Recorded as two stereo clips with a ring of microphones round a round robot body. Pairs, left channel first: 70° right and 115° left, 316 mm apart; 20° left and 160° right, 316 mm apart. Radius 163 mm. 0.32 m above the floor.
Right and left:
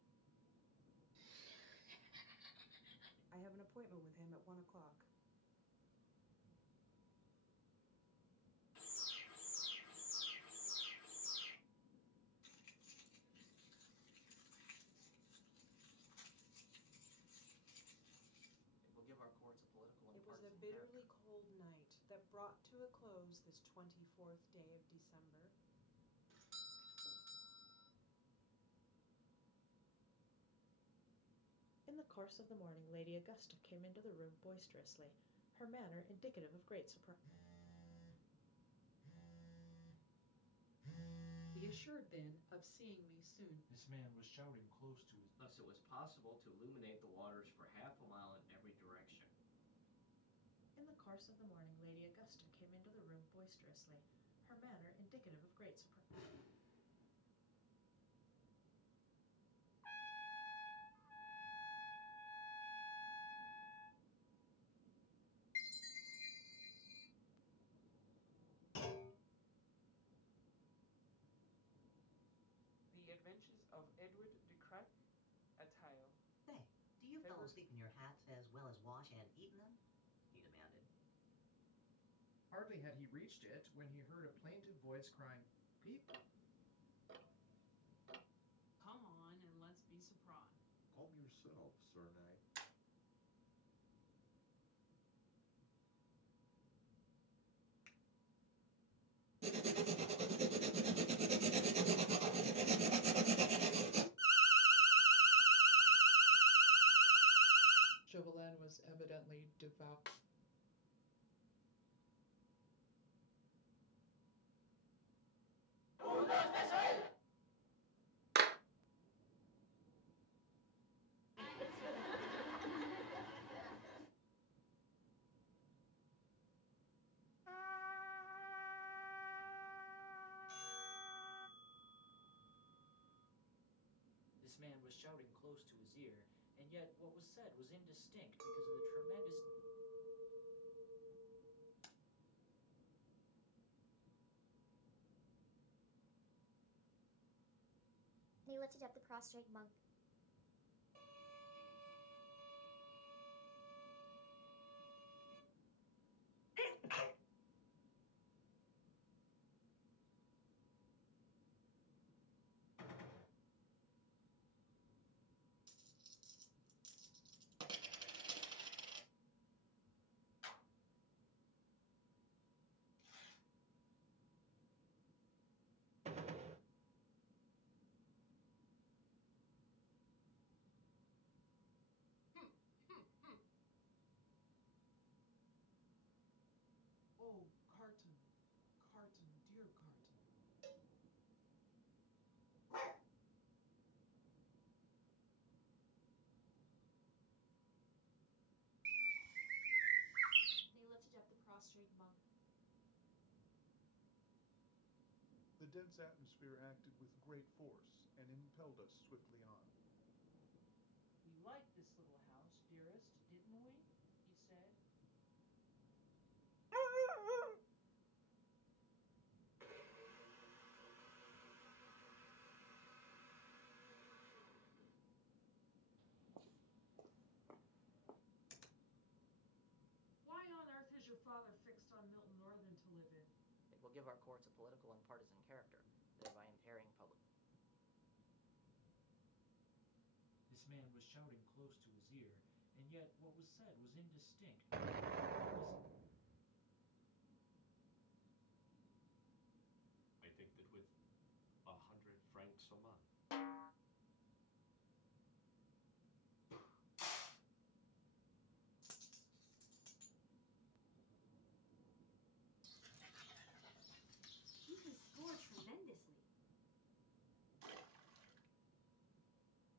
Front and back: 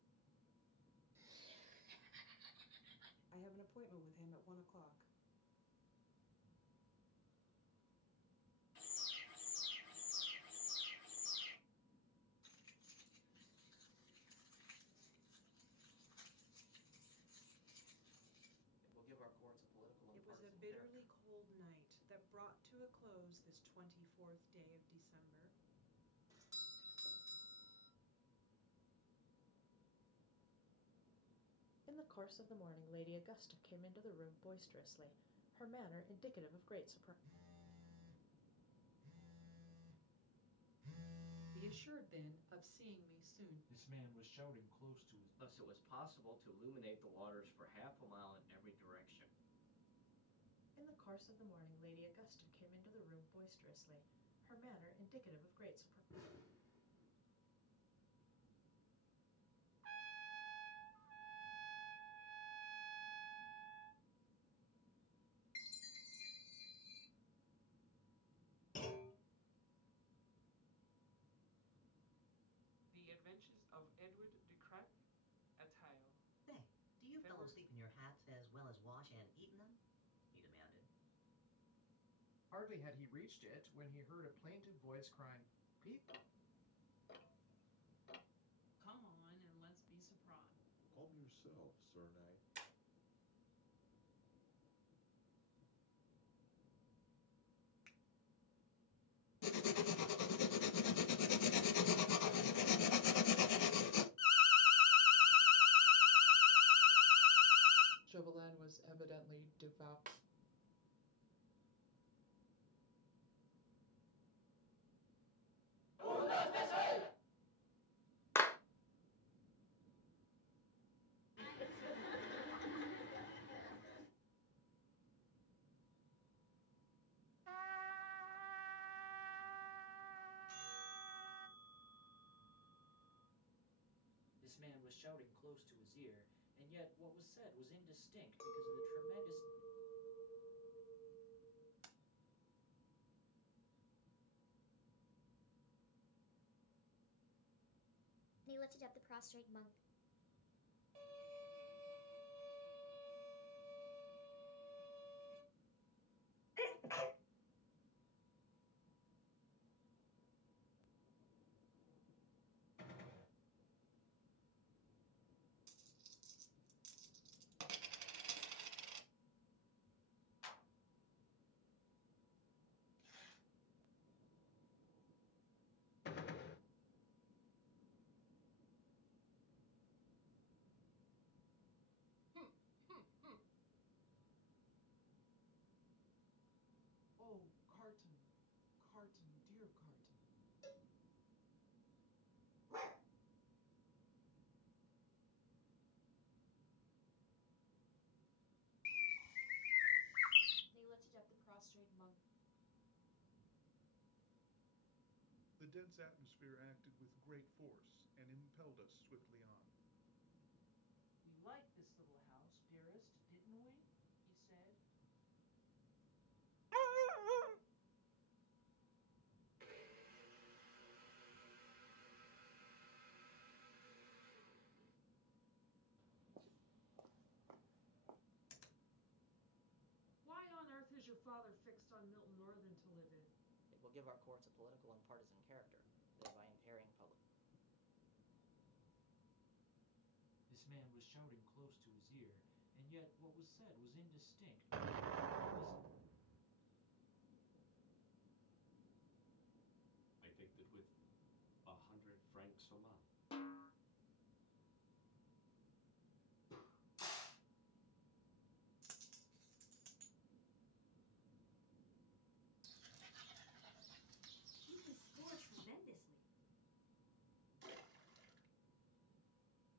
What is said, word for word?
I have an appointment with him at one o'clock. It will give our courts a political and It was a bitterly character. cold night that brought to a close this twenty-fourth day of December. In the course of the morning Lady Augusta came into the room boisterously, her manner indicative of great surprise. Be assured, then, of seeing me soon. This man was shouting close to us. Thus it was possible to illuminate the waters for half a mile in every direction. In the course of the morning Lady Augusta came into the room boisterously, her manner indicative of great surprise. The Adventures of Edward de Crac at Hale. Hey, do you Edward... fellows sleep in your hats as well as wash and eat in them? He demanded. Hardly had he reached it when he heard a plaintive voice crying, "Peep!" Come on and let's be surprised. Calm yourself, Sir Knight. Chauvelin was evidently devout. This man was shouting close to his ear, and yet what was said was indistinct because of the tremendous... He lifted up the prostrate monk. Oh, Carton, Carton, dear Carton. They lifted up the prostrate monk. The dense atmosphere acted with great force and impelled us swiftly on. We liked this little house, dearest, didn't we? He said. Why on earth has your father fixed on Milton Northern to live in? It will give our courts a political and partisan character, thereby impairing public. This man was shouting close to his ear, and yet what was said was indistinct. I think that with a hundred francs a month. You can score tremendously.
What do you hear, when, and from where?
1.1 s laughter: 120° left, 2 m; by 3.2 s 130° right, 2 m
3.3 s a woman speaking: 45° left, 1.2 m
8.8 s an alarm: 35° right, 4 m
12.4 s keys jangling: 55° right, 3 m
18.8 s a man speaking: 40° right, 4 m
20.1 s a woman speaking: 135° right, 1.2 m
26.3 s a doorbell: 130° left, 1.7 m
31.9 s a woman speaking: 30° right, 0.9 m
37.2 s a phone buzzing: 120° right, 1.7 m
41.5 s a woman speaking: 115° right, 1.9 m
43.7 s a man speaking: 60° right, 3 m
45.4 s a man speaking: 20° right, 3.5 m
50.8 s a woman speaking: 20° right, 3.5 m
56.1 s an explosion: 60° right, 2.5 m
59.8 s a trumpet: 150° right, 0.9 m
65.5 s a chime: 15° right, 3 m
68.8 s a clunk: 45° right, 1.9 m
72.9 s a woman speaking: 145° right, 1.7 m
76.5 s a man speaking: 30° right, 4 m
82.5 s a man speaking: 5° right, 3 m
86.1 s ticking: 70° left, 0.9 m
88.8 s a woman speaking: 35° right, 3 m
90.9 s a man speaking: 35° right, 4 m
92.5 s breaking glass: 135° left, 2 m
97.9 s a finger snap: 70° right, 1.9 m
99.4 s writing: 45° left, 0.7 m
104.2 s an alarm: 35° left, 1.1 m
108.1 s a woman speaking: 100° right, 1.3 m
110.1 s a snare drum: 105° right, 0.9 m
116.0 s a shout: 50° right, 4 m
118.3 s a clap: 100° left, 0.8 m
121.4 s laughter: 20° left, 1.7 m
127.5 s a trumpet: 150° right, 0.7 m
130.5 s a bell: 120° right, 1.5 m
134.4 s a man speaking: 45° right, 4 m
138.4 s a clink: 90° left, 0.9 m
141.8 s keys jangling: 135° right, 1.2 m
148.5 s a woman speaking: 40° left, 1.0 m
150.9 s a violin: straight behind, 2.5 m
156.6 s a sneeze: 55° right, 1.2 m
162.8 s a gunshot: 35° right, 2.5 m
165.7 s a dropped coin: 170° right, 1.4 m
170.4 s a clap: 10° right, 3.5 m
173.0 s tearing paper: 65° right, 3 m
176.1 s a gunshot: 55° left, 0.5 m
182.3 s laughter: 90° right, 1.6 m
187.2 s a woman speaking: 15° right, 3.5 m
190.6 s a cowbell: 100° left, 1.0 m
192.7 s a dog barking: 75° right, 2 m
198.8 s a bird: 55° left, 0.7 m
200.7 s a woman speaking: 55° right, 3 m
205.6 s a man speaking: 135° right, 1.1 m
211.2 s a woman speaking: straight ahead, 2.5 m
216.7 s a dog barking: 165° right, 0.6 m
219.6 s a blender: 175° right, 1.6 m
226.0 s footsteps: 115° left, 0.8 m; by 228.2 s 150° right, 1.4 m
228.5 s a finger snap: 20° right, 2.5 m
230.2 s a woman speaking: 60° right, 3.5 m
233.7 s a man speaking: 170° right, 0.8 m
236.2 s a pop: 170° left, 0.9 m
240.5 s a man speaking: 15° right, 4.5 m
244.7 s an explosion: 165° left, 0.6 m
250.2 s a man speaking: 50° right, 2.5 m
253.3 s a snare drum: 50° right, 0.5 m
256.5 s a crack: 55° right, 1.9 m
258.8 s a dropped coin: 145° right, 1.2 m
262.6 s footsteps: 170° right, 1.2 m; by 265.7 s 100° right, 1.5 m
264.7 s a woman speaking: 45° right, 4.5 m
267.6 s a splash: 145° left, 2.0 m